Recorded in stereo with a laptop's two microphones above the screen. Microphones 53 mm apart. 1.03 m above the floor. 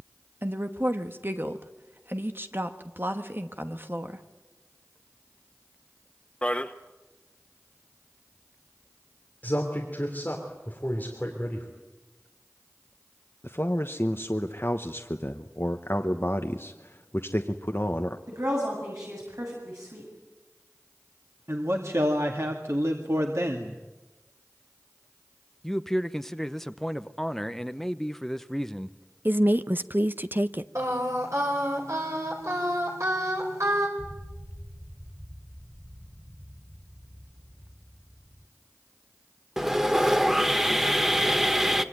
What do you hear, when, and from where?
0.4 s a woman speaking: 40° right (ahead or behind), 1.1 m
6.4 s a man speaking: 20° left (ahead or behind), 1.1 m
9.4 s a man speaking: 35° left (ahead or behind), 3 m
13.4 s a man speaking: 50° left (ahead or behind), 1.0 m
18.3 s a woman speaking: 85° right, 8 m
21.5 s a man speaking: 60° right (ahead or behind), 2 m
25.6 s a man speaking: 5° left (ahead or behind), 0.7 m
29.2 s a woman speaking: 40° right (ahead or behind), 0.7 m
30.8 s singing: 75° right (ahead or behind), 5 m
34.0 s an explosion: 75° right (ahead or behind), 6 m
39.6 s sawing: 10° right (ahead or behind), 1.4 m